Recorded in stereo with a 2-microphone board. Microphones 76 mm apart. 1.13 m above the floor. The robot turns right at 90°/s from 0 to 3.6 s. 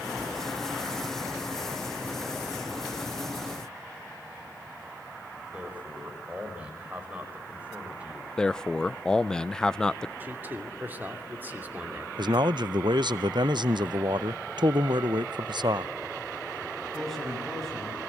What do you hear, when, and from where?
5.5 s a man speaking: 20° right (ahead or behind), 6 m
8.4 s a man speaking: 10° left (ahead or behind), 0.6 m
10.2 s a man speaking: 25° right (ahead or behind), 2.5 m
12.2 s a man speaking: 75° right (ahead or behind), 0.6 m
16.9 s a man speaking: 5° left (ahead or behind), 6.5 m